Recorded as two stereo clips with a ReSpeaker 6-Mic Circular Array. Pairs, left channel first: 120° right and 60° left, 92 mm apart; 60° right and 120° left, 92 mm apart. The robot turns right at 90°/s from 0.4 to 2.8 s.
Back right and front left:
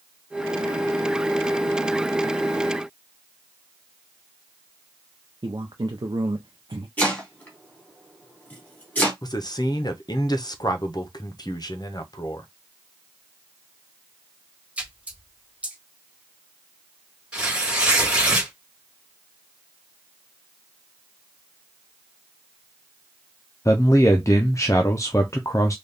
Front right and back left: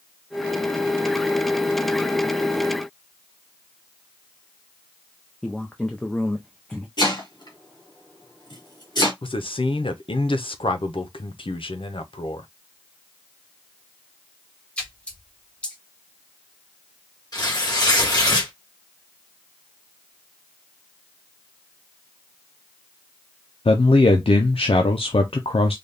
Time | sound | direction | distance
5.4 | a man speaking | 20° left | 0.6 m
7.0 | chopping | 50° right | 1.8 m
9.2 | a man speaking | 80° right | 0.7 m
14.8 | a splash | 5° left | 1.2 m
17.3 | tearing paper | 20° right | 2 m
23.6 | a man speaking | 65° right | 0.6 m